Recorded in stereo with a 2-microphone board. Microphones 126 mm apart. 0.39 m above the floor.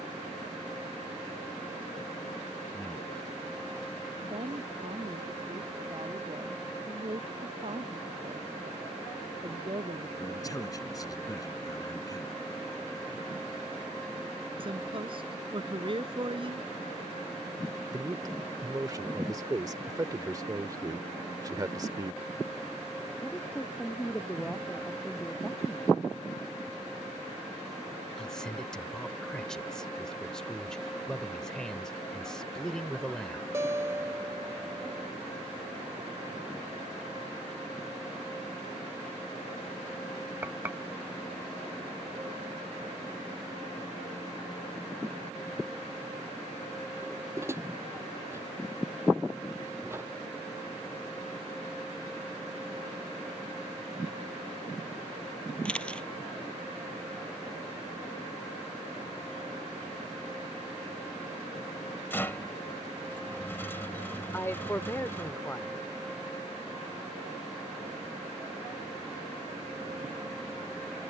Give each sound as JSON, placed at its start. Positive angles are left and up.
{"t": 2.7, "sound": "a man speaking", "side_deg": 10}
{"t": 4.2, "sound": "a woman speaking", "side_deg": -50}
{"t": 10.2, "sound": "a man speaking", "side_deg": 30}
{"t": 14.6, "sound": "a man speaking", "side_deg": -45}
{"t": 17.9, "sound": "a man speaking", "side_deg": -30}
{"t": 23.2, "sound": "a woman speaking", "side_deg": 10}
{"t": 28.2, "sound": "a man speaking", "side_deg": 5}
{"t": 33.5, "sound": "a guitar", "side_deg": -20}
{"t": 40.4, "sound": "frying", "side_deg": -15}
{"t": 47.0, "sound": "dishes clattering", "side_deg": -20}
{"t": 55.6, "sound": "a camera shutter", "side_deg": 10}
{"t": 62.1, "sound": "a rattle", "side_deg": 15}
{"t": 64.3, "sound": "a man speaking", "side_deg": 20}